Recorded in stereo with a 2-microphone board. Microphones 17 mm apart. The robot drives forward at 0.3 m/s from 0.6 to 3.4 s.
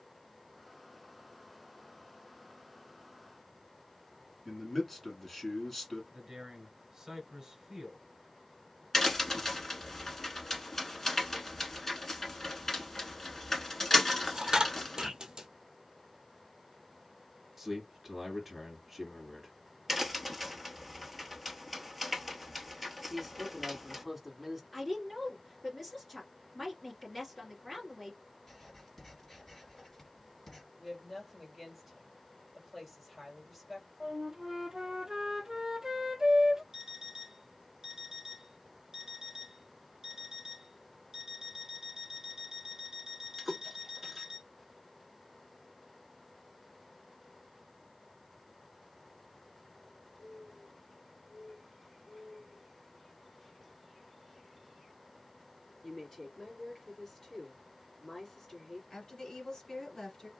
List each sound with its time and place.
4.5 s a man speaking: 20° left (ahead or behind), 1.3 m
6.1 s a man speaking: 30° right (ahead or behind), 1.3 m
8.9 s a crack: 30° left (ahead or behind), 1.0 m
14.1 s a dropped coin: 50° right (ahead or behind), 0.8 m
17.6 s a man speaking: 10° right (ahead or behind), 2.5 m
19.9 s a crack: 5° left (ahead or behind), 1.0 m
23.1 s a man speaking: 10° right (ahead or behind), 1.0 m
24.7 s a woman speaking: 20° left (ahead or behind), 1.9 m
28.5 s writing: 30° left (ahead or behind), 2.5 m
30.8 s a woman speaking: 5° right (ahead or behind), 2 m
34.0 s a flute: 25° right (ahead or behind), 0.7 m
36.7 s an alarm clock: 30° right (ahead or behind), 1.2 m
43.4 s a splash: 25° left (ahead or behind), 1.2 m
50.2 s a bird: 5° left (ahead or behind), 1.5 m
55.8 s a woman speaking: 25° left (ahead or behind), 2.5 m
58.9 s a woman speaking: 45° left (ahead or behind), 1.5 m